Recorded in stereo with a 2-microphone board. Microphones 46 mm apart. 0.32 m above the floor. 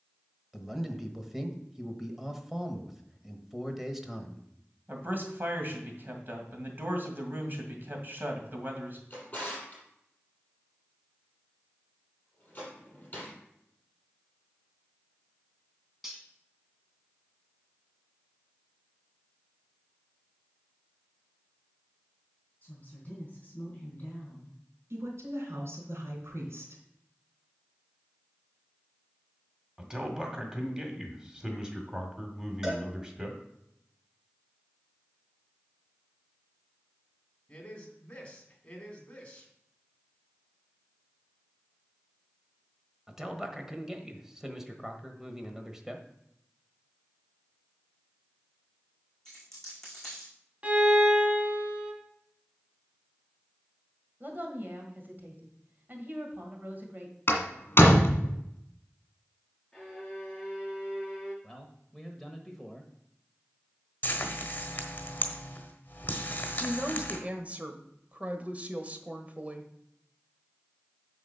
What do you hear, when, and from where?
0.5 s a man speaking: 5° right (ahead or behind), 1.2 m
4.9 s a man speaking: 50° right (ahead or behind), 2.0 m
9.1 s a drawer: 30° left (ahead or behind), 5.5 m
16.0 s cutlery clinking: 5° right (ahead or behind), 1.9 m
22.6 s a woman speaking: 30° left (ahead or behind), 4 m
24.9 s a woman speaking: 70° right (ahead or behind), 3 m
29.8 s a man speaking: 15° right (ahead or behind), 1.8 m
32.6 s a cowbell: 15° right (ahead or behind), 3 m
37.5 s a man speaking: 25° left (ahead or behind), 2.5 m
43.1 s a man speaking: 10° right (ahead or behind), 1.2 m
49.2 s a dropped coin: 10° left (ahead or behind), 5 m
50.6 s a violin: 25° right (ahead or behind), 1.6 m
54.2 s a woman speaking: 45° right (ahead or behind), 2.0 m
57.3 s a door slam: 50° left (ahead or behind), 1.9 m
59.7 s a violin: 5° left (ahead or behind), 5 m
61.4 s a man speaking: centre (ahead or behind), 1.0 m
64.0 s frying: 40° left (ahead or behind), 1.2 m
66.6 s a woman speaking: 35° right (ahead or behind), 1.1 m